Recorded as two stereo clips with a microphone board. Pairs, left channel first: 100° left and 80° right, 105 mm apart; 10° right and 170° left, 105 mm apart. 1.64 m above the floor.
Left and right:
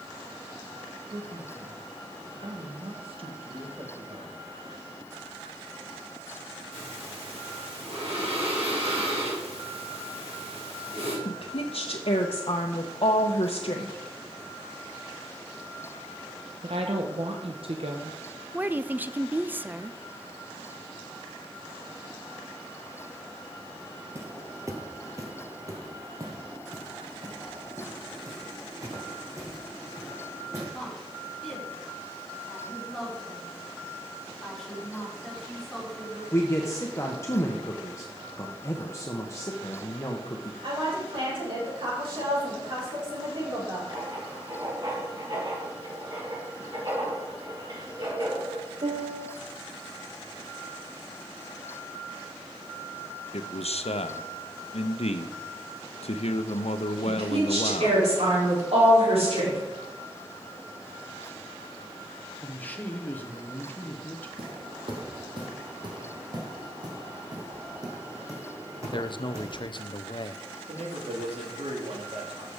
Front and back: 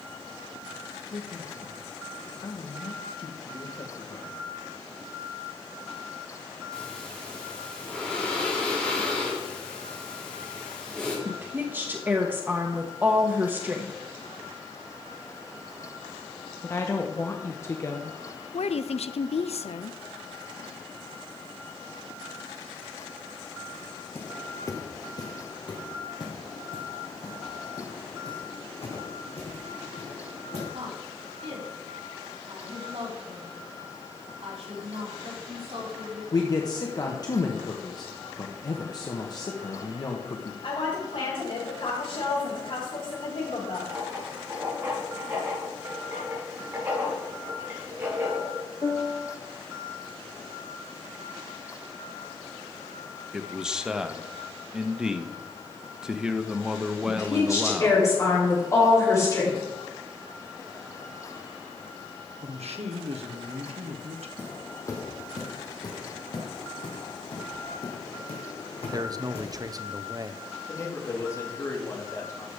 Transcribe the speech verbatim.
He pinched Eric's arm with all her strength. But I don't want you to go. Where do you think she can be, sir? We get sick on too many cookies, but ever so much sicker on no cookie. I want to plant and knit the cockle shells and the caustics and the dingle bell. It was sad, indeed, to hear the mother wailing aloud. Pinched Eric's arm with all her strength. And she was going to the There is no retracing the way. The neighborhood was a dreary one at that time.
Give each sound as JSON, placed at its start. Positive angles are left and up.
{"t": 1.1, "sound": "a man speaking", "azimuth_deg": -50, "distance_m": 2.0}
{"t": 6.7, "sound": "breathing", "azimuth_deg": -90, "distance_m": 4.0}
{"t": 11.2, "sound": "a woman speaking", "azimuth_deg": 105, "distance_m": 1.0}
{"t": 16.6, "sound": "a woman speaking", "azimuth_deg": -70, "distance_m": 0.9}
{"t": 18.5, "sound": "a woman speaking", "azimuth_deg": -5, "distance_m": 0.5}
{"t": 24.1, "sound": "footsteps", "azimuth_deg": -55, "distance_m": 1.8}
{"t": 30.7, "sound": "a woman speaking", "azimuth_deg": -170, "distance_m": 4.5}
{"t": 36.3, "sound": "a man speaking", "azimuth_deg": 40, "distance_m": 1.1}
{"t": 40.6, "sound": "a woman speaking", "azimuth_deg": -35, "distance_m": 6.0}
{"t": 43.9, "sound": "writing", "azimuth_deg": -125, "distance_m": 5.0}
{"t": 48.8, "sound": "a piano", "azimuth_deg": -70, "distance_m": 1.0}
{"t": 53.3, "sound": "a man speaking", "azimuth_deg": 85, "distance_m": 0.8}
{"t": 57.0, "sound": "a woman speaking", "azimuth_deg": -70, "distance_m": 4.0}
{"t": 62.4, "sound": "a man speaking", "azimuth_deg": 175, "distance_m": 0.9}
{"t": 64.4, "sound": "footsteps", "azimuth_deg": -70, "distance_m": 2.5}
{"t": 68.8, "sound": "a man speaking", "azimuth_deg": 130, "distance_m": 0.5}
{"t": 70.7, "sound": "a man speaking", "azimuth_deg": -70, "distance_m": 2.5}